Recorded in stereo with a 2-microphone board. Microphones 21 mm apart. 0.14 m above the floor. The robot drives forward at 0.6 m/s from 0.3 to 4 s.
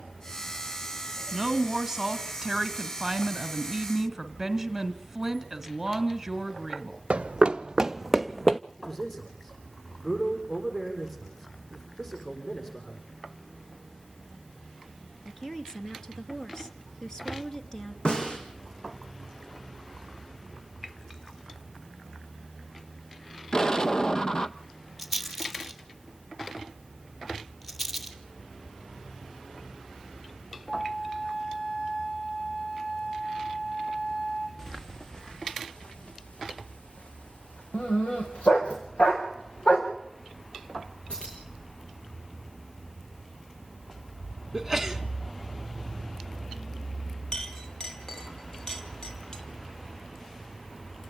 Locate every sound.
1.3 s a woman speaking: 15° right (ahead or behind), 1.9 m; by 7.0 s 20° right (ahead or behind), 1.6 m
7.1 s running footsteps: 80° right, 0.7 m; by 8.6 s 20° left (ahead or behind), 0.8 m
8.8 s a man speaking: 15° left (ahead or behind), 6.5 m
15.2 s a woman speaking: 30° left (ahead or behind), 2 m
18.1 s a snare drum: 55° left (ahead or behind), 7 m
23.5 s an explosion: 35° left (ahead or behind), 0.7 m
25.0 s a rattle: 5° left (ahead or behind), 2.5 m
30.7 s a flute: 20° left (ahead or behind), 6 m
34.6 s footsteps: 20° left (ahead or behind), 2.0 m; by 38.7 s 85° left, 6 m
37.7 s a dog barking: 80° left, 5 m
41.1 s keys jangling: 60° left (ahead or behind), 7.5 m
44.5 s a sneeze: 10° right (ahead or behind), 1.1 m
47.3 s a clink: 35° left (ahead or behind), 2 m